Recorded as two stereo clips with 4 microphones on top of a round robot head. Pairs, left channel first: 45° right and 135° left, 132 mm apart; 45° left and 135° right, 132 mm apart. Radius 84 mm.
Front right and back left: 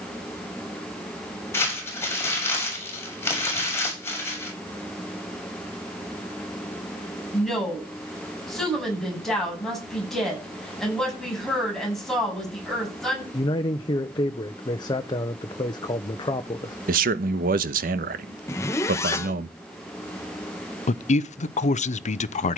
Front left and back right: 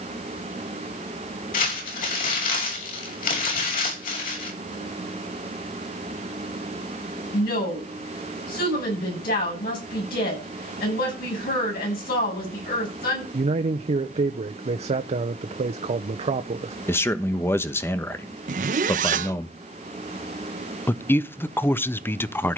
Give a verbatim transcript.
No. Suleiman bin Daud must be dead, and what we heard and saw was the earth's un- Uniting here at daybreak, they sat down at the place called Metropolis. It certainly was his handwriting, but by Nome. But if the courses be departed,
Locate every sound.
1.5 s crumpling: 25° left, 7 m
7.3 s a woman speaking: 45° left, 9 m
13.3 s a man speaking: 100° right, 0.8 m
16.9 s a man speaking: 120° left, 1.0 m
18.5 s a zipper: 115° right, 0.6 m
20.9 s a man speaking: 30° right, 0.7 m